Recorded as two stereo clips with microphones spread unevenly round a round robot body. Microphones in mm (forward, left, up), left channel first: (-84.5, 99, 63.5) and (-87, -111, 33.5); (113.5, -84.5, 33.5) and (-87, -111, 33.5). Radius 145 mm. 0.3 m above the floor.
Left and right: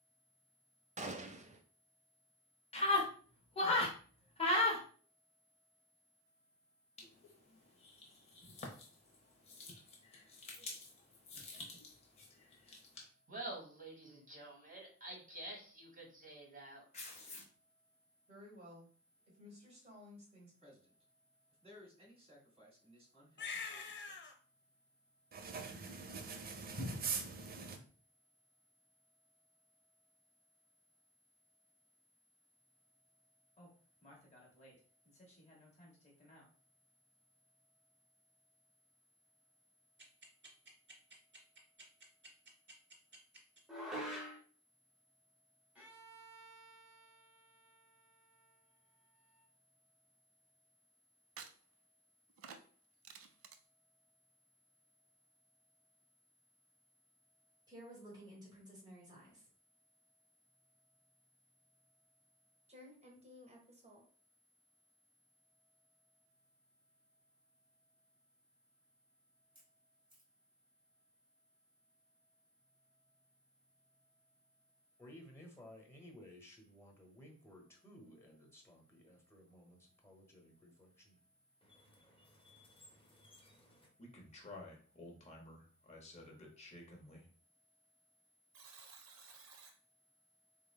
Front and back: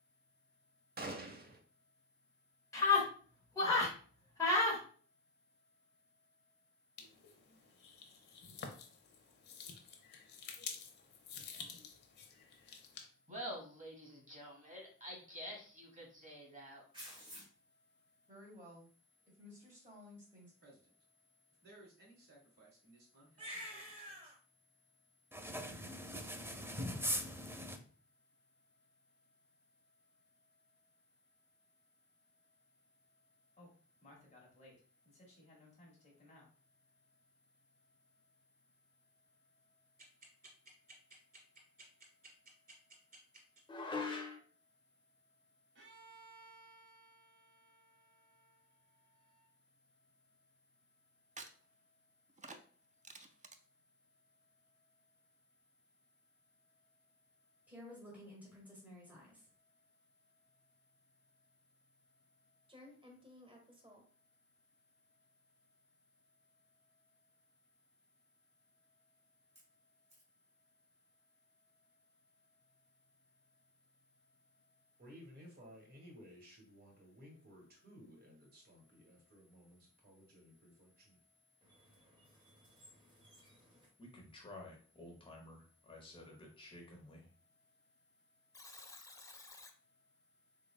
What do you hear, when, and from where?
1.0 s a gunshot: 135° right, 0.7 m
2.7 s a scream: 55° left, 1.0 m
7.0 s crushing: 25° left, 0.6 m
13.3 s laughter: 125° right, 1.8 m
16.9 s tearing paper: 135° left, 1.3 m
18.3 s a woman speaking: 130° right, 1.8 m
20.6 s a man speaking: 145° right, 1.9 m
23.4 s a baby crying: 125° left, 0.9 m
25.3 s writing: 95° right, 0.5 m
26.8 s a cupboard door: 140° right, 2 m
33.6 s a man speaking: 40° left, 1.3 m
40.0 s ticking: 125° right, 2 m
43.7 s dishes clattering: 25° right, 0.8 m
45.8 s a violin: 170° right, 1.2 m
51.4 s a crack: 115° right, 0.5 m
57.7 s a woman speaking: 100° right, 1.3 m
62.7 s a woman speaking: 120° right, 1.2 m
69.5 s a camera shutter: 135° right, 1.8 m
75.0 s a man speaking: 175° left, 1.3 m
81.6 s a squeak: 150° left, 0.9 m
84.0 s a man speaking: 45° left, 0.9 m
88.5 s a buzzer: 70° right, 0.7 m